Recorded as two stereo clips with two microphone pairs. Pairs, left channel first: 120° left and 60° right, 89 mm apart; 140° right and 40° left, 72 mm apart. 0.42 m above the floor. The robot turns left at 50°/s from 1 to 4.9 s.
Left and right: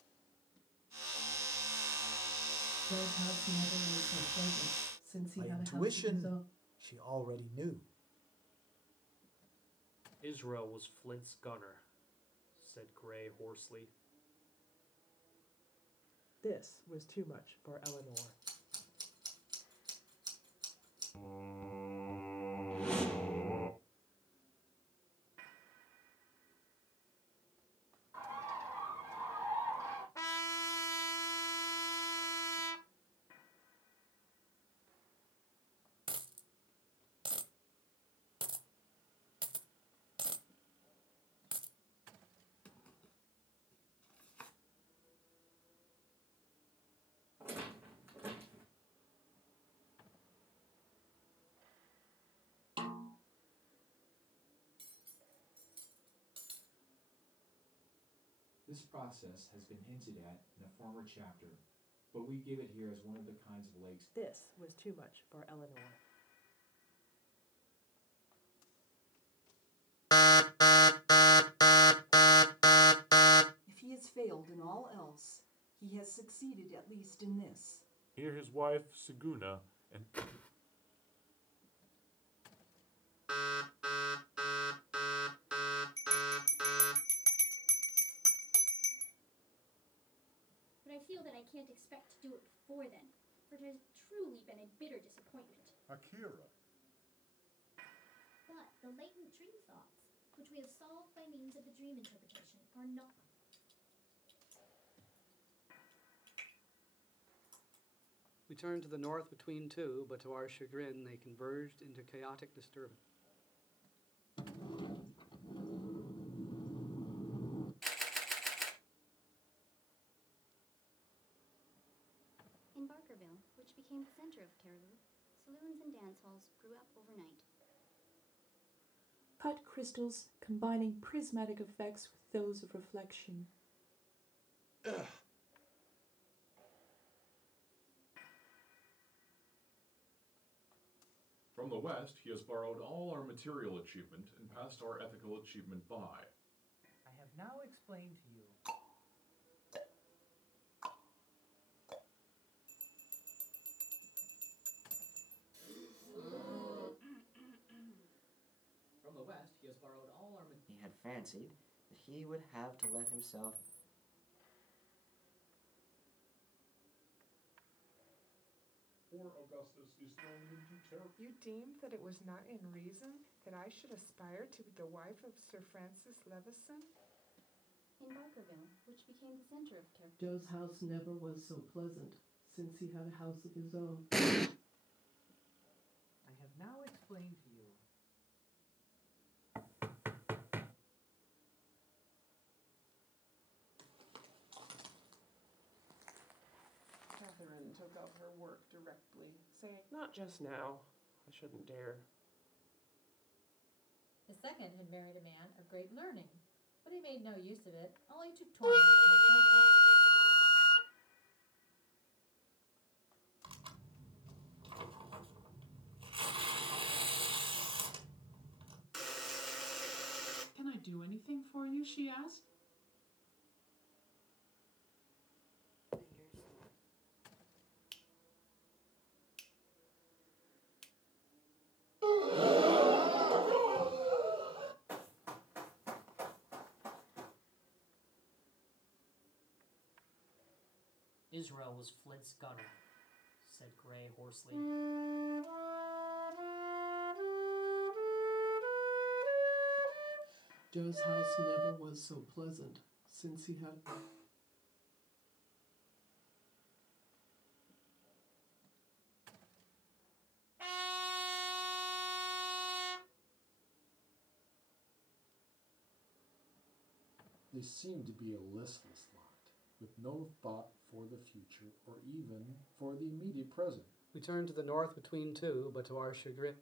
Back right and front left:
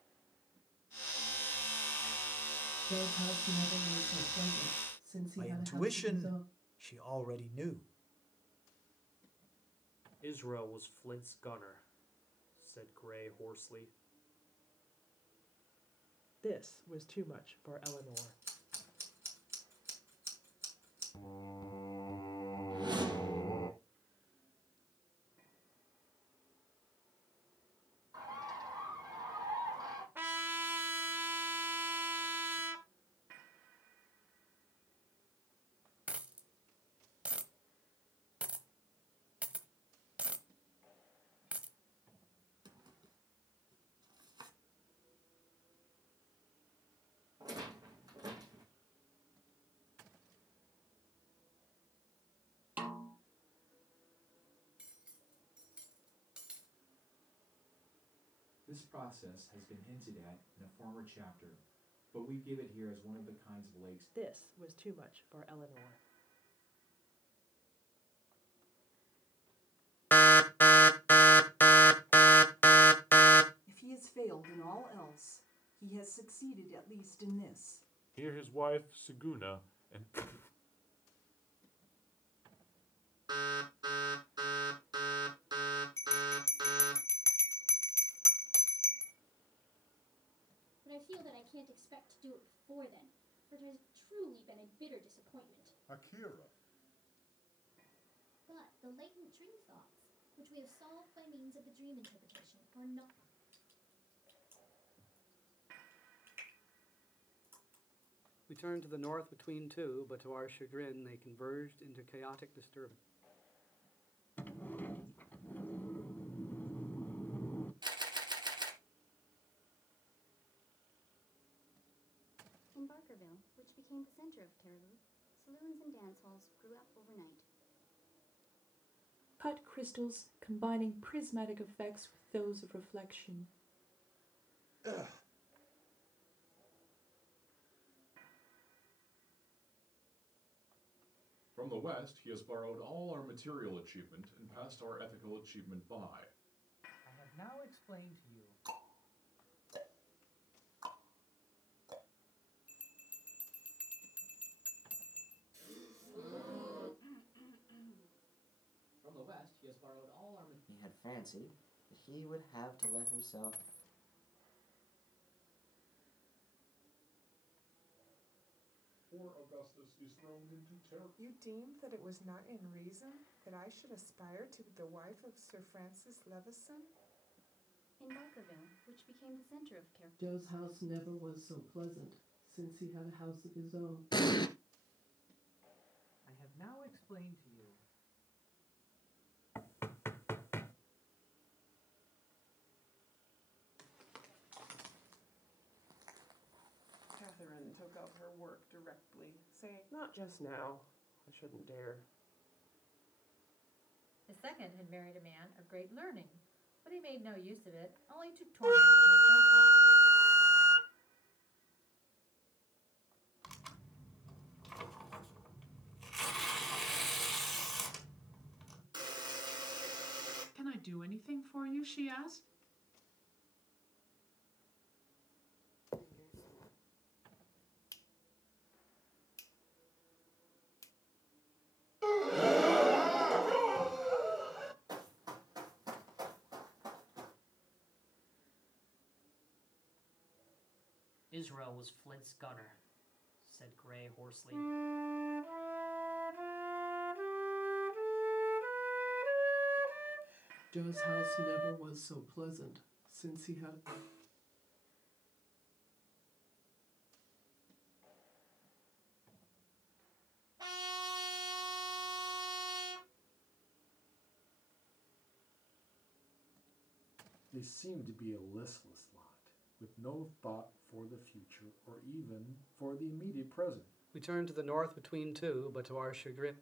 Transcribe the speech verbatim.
By intuition, she already knew. Israel was Flint's gunner, said Gray hoarsely. This was too much for Eleanor. This process has been hinted at in a former chapter, but we give it here as one of the kinds of lakes. This was too much for Eleanor. If he has failed in all else, he has succeeded at least in this. Hear his wife, Siguna, and... But I feel that I can't expect to do it before then, for it has truly been a bitter disappointment. Akira. But the latent dream thoughts, which we have solved by means of the dream interpretation, are not... We turned to the north between two, but to our chagrin, they converged into chaotic disturbance. In Barkerville, which became the center of Caribou, saloons and dance halls grew up overnight. Cut crystals combining prismatic effects with those of reflection. Ugh. From the West, he has borrowed all our material achievement and passed our ethical achievement by. I have now explained to you. From the West, he has borrowed all our... He had fancied that he would have to let himself... Poor Augustus is thrown into terror. You deemed that it was not in reason that I should aspire to be the wife of Sir Francis Levison? In Barkerville, which became the center of Caribou. Joe's house never was so pleasant, since he had a house of his own. I have now explained to you. Catherine took up her work directly, saying, "Not just now. I shouldn't dare." His second had married a man of great learning, but he made no use of it, only to torment himself. "Can I do anything for you?" she asked. Israel was Flint's gunner, said Gray hoarsely. Joe's house never was so pleasant, since he had... They seemed to be a listless lot, with no thought for the future or even for the immediate present. We turned to the north between two, but to our chagrin...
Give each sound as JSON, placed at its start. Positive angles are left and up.
{"t": 2.9, "sound": "a woman speaking", "azimuth_deg": 140, "distance_m": 3.5}
{"t": 5.4, "sound": "a man speaking", "azimuth_deg": -60, "distance_m": 1.4}
{"t": 10.2, "sound": "a man speaking", "azimuth_deg": -175, "distance_m": 1.6}
{"t": 16.4, "sound": "a woman speaking", "azimuth_deg": 150, "distance_m": 1.0}
{"t": 17.9, "sound": "scissors", "azimuth_deg": -15, "distance_m": 6.0}
{"t": 21.1, "sound": "singing", "azimuth_deg": -165, "distance_m": 1.7}
{"t": 22.7, "sound": "a whoosh", "azimuth_deg": 40, "distance_m": 3.0}
{"t": 28.1, "sound": "a bird", "azimuth_deg": 0, "distance_m": 7.0}
{"t": 30.1, "sound": "a trumpet", "azimuth_deg": 85, "distance_m": 1.7}
{"t": 36.1, "sound": "a dropped coin", "azimuth_deg": -35, "distance_m": 1.1}
{"t": 42.6, "sound": "a drawer", "azimuth_deg": 45, "distance_m": 2.5}
{"t": 47.4, "sound": "a rattle", "azimuth_deg": 5, "distance_m": 6.5}
{"t": 52.8, "sound": "a snare drum", "azimuth_deg": -30, "distance_m": 5.0}
{"t": 54.8, "sound": "cutlery clinking", "azimuth_deg": -40, "distance_m": 5.0}
{"t": 58.7, "sound": "a man speaking", "azimuth_deg": -25, "distance_m": 6.0}
{"t": 64.2, "sound": "a woman speaking", "azimuth_deg": 90, "distance_m": 0.9}
{"t": 70.1, "sound": "an alarm", "azimuth_deg": 160, "distance_m": 1.5}
{"t": 73.7, "sound": "a woman speaking", "azimuth_deg": 160, "distance_m": 4.0}
{"t": 78.2, "sound": "a man speaking", "azimuth_deg": -105, "distance_m": 1.2}
{"t": 80.1, "sound": "a whoosh", "azimuth_deg": -170, "distance_m": 1.2}
{"t": 83.3, "sound": "an alarm", "azimuth_deg": 20, "distance_m": 5.5}
{"t": 86.0, "sound": "a bell", "azimuth_deg": 170, "distance_m": 1.4}
{"t": 90.8, "sound": "a woman speaking", "azimuth_deg": 15, "distance_m": 6.5}
{"t": 95.9, "sound": "a man speaking", "azimuth_deg": -115, "distance_m": 1.9}
{"t": 98.5, "sound": "a woman speaking", "azimuth_deg": 5, "distance_m": 7.5}
{"t": 102.0, "sound": "crushing", "azimuth_deg": -20, "distance_m": 10.0}
{"t": 108.5, "sound": "a man speaking", "azimuth_deg": -160, "distance_m": 0.9}
{"t": 114.4, "sound": "a sliding door", "azimuth_deg": 150, "distance_m": 0.9}
{"t": 117.8, "sound": "a camera shutter", "azimuth_deg": 35, "distance_m": 3.0}
{"t": 122.8, "sound": "a woman speaking", "azimuth_deg": -140, "distance_m": 1.5}
{"t": 129.4, "sound": "a woman speaking", "azimuth_deg": -20, "distance_m": 1.2}
{"t": 134.8, "sound": "a gasp", "azimuth_deg": 20, "distance_m": 1.6}
{"t": 141.6, "sound": "a man speaking", "azimuth_deg": 10, "distance_m": 4.5}
{"t": 147.1, "sound": "a man speaking", "azimuth_deg": -115, "distance_m": 2.5}
{"t": 148.7, "sound": "ticking", "azimuth_deg": 20, "distance_m": 2.5}
{"t": 152.7, "sound": "a bell", "azimuth_deg": 105, "distance_m": 1.3}
{"t": 155.5, "sound": "a gasp", "azimuth_deg": -10, "distance_m": 5.5}
{"t": 157.0, "sound": "throat clearing", "azimuth_deg": -160, "distance_m": 4.0}
{"t": 159.0, "sound": "a man speaking", "azimuth_deg": 10, "distance_m": 6.5}
{"t": 160.7, "sound": "a man speaking", "azimuth_deg": -140, "distance_m": 3.0}
{"t": 162.8, "sound": "a clink", "azimuth_deg": 55, "distance_m": 0.8}
{"t": 169.1, "sound": "a man speaking", "azimuth_deg": 20, "distance_m": 6.0}
{"t": 171.2, "sound": "a woman speaking", "azimuth_deg": 15, "distance_m": 1.9}
{"t": 178.0, "sound": "a woman speaking", "azimuth_deg": -65, "distance_m": 1.7}
{"t": 180.2, "sound": "a woman speaking", "azimuth_deg": 15, "distance_m": 4.5}
{"t": 184.1, "sound": "an explosion", "azimuth_deg": -150, "distance_m": 1.5}
{"t": 186.3, "sound": "a man speaking", "azimuth_deg": 175, "distance_m": 3.5}
{"t": 189.6, "sound": "knocking", "azimuth_deg": -115, "distance_m": 0.7}
{"t": 193.8, "sound": "footsteps", "azimuth_deg": -40, "distance_m": 4.0}
{"t": 197.2, "sound": "a woman speaking", "azimuth_deg": -95, "distance_m": 2.5}
{"t": 199.9, "sound": "a woman speaking", "azimuth_deg": -140, "distance_m": 1.7}
{"t": 204.3, "sound": "a woman speaking", "azimuth_deg": 105, "distance_m": 3.0}
{"t": 208.6, "sound": "a flute", "azimuth_deg": 90, "distance_m": 0.6}
{"t": 213.4, "sound": "tearing paper", "azimuth_deg": -50, "distance_m": 3.5}
{"t": 218.9, "sound": "a buzzer", "azimuth_deg": 25, "distance_m": 5.0}
{"t": 220.6, "sound": "a woman speaking", "azimuth_deg": 135, "distance_m": 3.5}
{"t": 225.9, "sound": "a finger snap", "azimuth_deg": -155, "distance_m": 0.9}
{"t": 232.0, "sound": "a gasp", "azimuth_deg": -55, "distance_m": 1.1}
{"t": 234.9, "sound": "running footsteps", "azimuth_deg": 10, "distance_m": 6.0}
{"t": 241.3, "sound": "a man speaking", "azimuth_deg": 145, "distance_m": 3.5}
{"t": 244.5, "sound": "a flute", "azimuth_deg": -30, "distance_m": 1.1}
{"t": 250.7, "sound": "a woman speaking", "azimuth_deg": -20, "distance_m": 4.5}
{"t": 253.9, "sound": "a snare drum", "azimuth_deg": -5, "distance_m": 7.0}
{"t": 260.6, "sound": "a trumpet", "azimuth_deg": 10, "distance_m": 9.0}
{"t": 267.5, "sound": "a man speaking", "azimuth_deg": -80, "distance_m": 2.5}
{"t": 274.1, "sound": "a man speaking", "azimuth_deg": 120, "distance_m": 1.4}